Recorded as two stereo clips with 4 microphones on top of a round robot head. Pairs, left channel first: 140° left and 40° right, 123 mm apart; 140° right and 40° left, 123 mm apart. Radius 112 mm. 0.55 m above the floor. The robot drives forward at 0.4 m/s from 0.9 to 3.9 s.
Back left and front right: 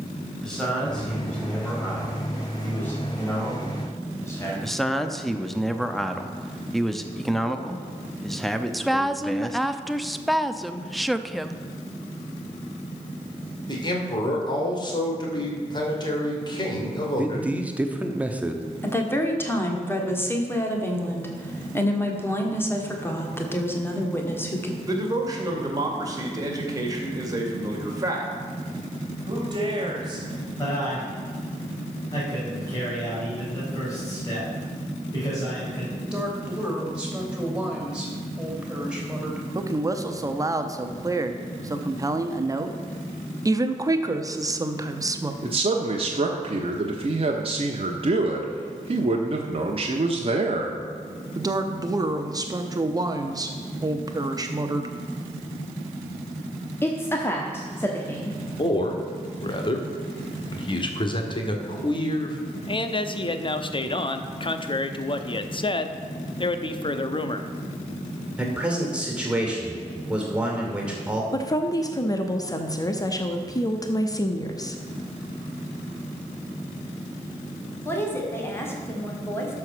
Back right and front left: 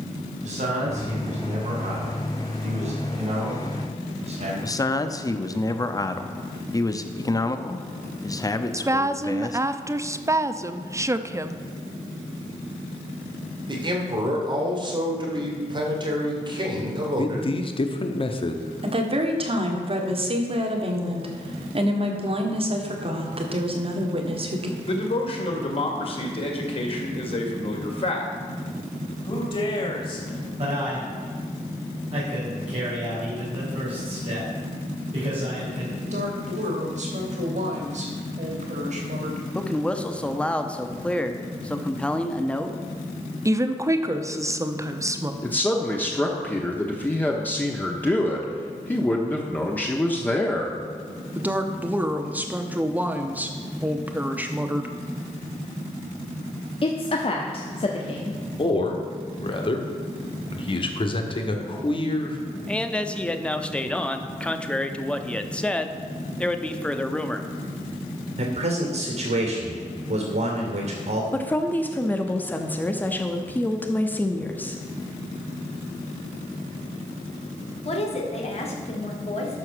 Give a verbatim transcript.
Besides, he was never idle. He was economical. His habits. Besides, he was never idle. He was economical. His habits spasm were best. After spasm shook him. The emperor also to be planetary king of Odin. These different methods. At that very time, Fred was safely out of England, and in my blindness I forgot that there was another witness who could... The devotion of democracy to education is a familiar fact. Who dares? But I, I couldn't carry out even the first step, because I couldn't. Dark blur of the spectral lines, old Parrish muttered. Who can whistle so loud, so clear, so compelling a note? Even Quakers is sometimes smoked. It suddenly struck Peter that if he hadn't seen her do it, he wouldn't have known she was there. The dark blur of the spectral lines, old Parrish muttered. It's a fact, said the king. Or, rather, he is presenting a queer... And as he had now stayed on, contrary to what he had said, there would be further rumor. My present situation was one in which all... But from these formidable censors, I shall appeal to my seniors. What is it? They asked in one voice.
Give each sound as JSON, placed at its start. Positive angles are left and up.
{"t": 0.4, "sound": "a man speaking", "azimuth_deg": 55, "distance_m": 4.0}
{"t": 4.6, "sound": "a man speaking", "azimuth_deg": -135, "distance_m": 0.8}
{"t": 8.7, "sound": "a woman speaking", "azimuth_deg": 50, "distance_m": 0.6}
{"t": 13.7, "sound": "a man speaking", "azimuth_deg": 90, "distance_m": 2.5}
{"t": 17.2, "sound": "a man speaking", "azimuth_deg": -115, "distance_m": 0.9}
{"t": 18.8, "sound": "a woman speaking", "azimuth_deg": 70, "distance_m": 1.7}
{"t": 24.9, "sound": "a man speaking", "azimuth_deg": -100, "distance_m": 2.0}
{"t": 29.2, "sound": "a man speaking", "azimuth_deg": -95, "distance_m": 3.0}
{"t": 30.6, "sound": "a man speaking", "azimuth_deg": 80, "distance_m": 4.0}
{"t": 36.0, "sound": "a woman speaking", "azimuth_deg": 40, "distance_m": 3.0}
{"t": 39.5, "sound": "a man speaking", "azimuth_deg": -65, "distance_m": 1.0}
{"t": 43.5, "sound": "a woman speaking", "azimuth_deg": -5, "distance_m": 0.9}
{"t": 45.4, "sound": "a man speaking", "azimuth_deg": -65, "distance_m": 1.1}
{"t": 51.4, "sound": "a woman speaking", "azimuth_deg": -25, "distance_m": 0.9}
{"t": 56.8, "sound": "a woman speaking", "azimuth_deg": -155, "distance_m": 1.2}
{"t": 58.6, "sound": "a man speaking", "azimuth_deg": 180, "distance_m": 1.5}
{"t": 62.7, "sound": "a man speaking", "azimuth_deg": 145, "distance_m": 0.8}
{"t": 68.4, "sound": "a man speaking", "azimuth_deg": 40, "distance_m": 2.5}
{"t": 71.3, "sound": "a woman speaking", "azimuth_deg": 160, "distance_m": 0.9}
{"t": 77.8, "sound": "a woman speaking", "azimuth_deg": -155, "distance_m": 2.0}